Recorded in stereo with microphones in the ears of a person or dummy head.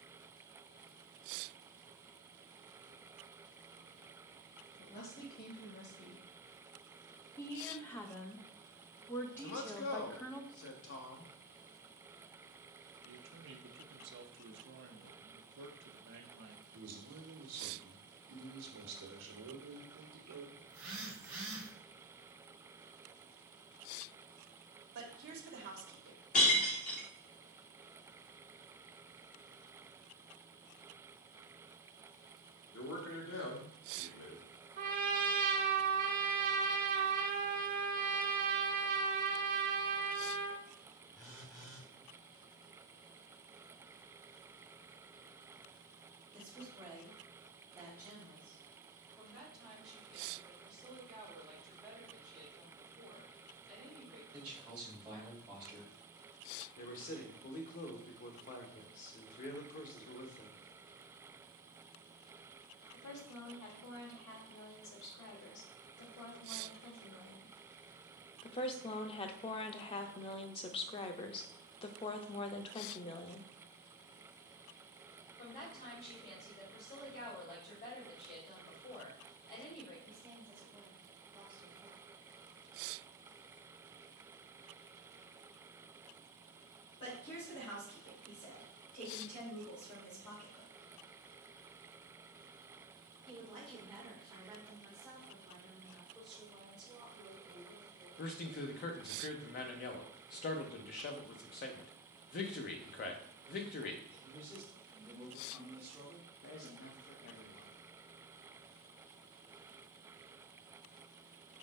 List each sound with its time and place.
4.8 s a woman speaking: 50° left (ahead or behind), 1.3 m
7.4 s a woman speaking: 10° left (ahead or behind), 0.6 m
9.4 s a man speaking: 60° left (ahead or behind), 0.9 m
13.0 s a man speaking: 60° right (ahead or behind), 0.7 m
16.7 s a man speaking: 75° right (ahead or behind), 1.2 m
20.7 s a phone buzzing: 5° right (ahead or behind), 0.7 m
24.9 s a woman speaking: 65° right (ahead or behind), 1.2 m
26.3 s breaking glass: 40° left (ahead or behind), 0.9 m
32.7 s a man speaking: 70° left (ahead or behind), 1.4 m
34.8 s a trumpet: 45° right (ahead or behind), 0.7 m
41.1 s a phone buzzing: 15° left (ahead or behind), 0.8 m
46.3 s a woman speaking: 10° right (ahead or behind), 1.9 m
49.2 s a woman speaking: 5° right (ahead or behind), 2.5 m
54.3 s a man speaking: 5° right (ahead or behind), 3 m
56.8 s a man speaking: 45° left (ahead or behind), 0.8 m
62.9 s a woman speaking: 80° left, 1.6 m
68.4 s a woman speaking: 30° left (ahead or behind), 0.5 m
75.4 s a woman speaking: 55° left (ahead or behind), 2.5 m
80.0 s a woman speaking: 5° right (ahead or behind), 3 m
87.0 s a woman speaking: 30° left (ahead or behind), 3 m
93.3 s a woman speaking: centre (ahead or behind), 3 m
96.1 s a woman speaking: centre (ahead or behind), 2.5 m
98.2 s a man speaking: 40° left (ahead or behind), 0.6 m
104.1 s a man speaking: 15° right (ahead or behind), 1.4 m
106.4 s a man speaking: 55° left (ahead or behind), 0.7 m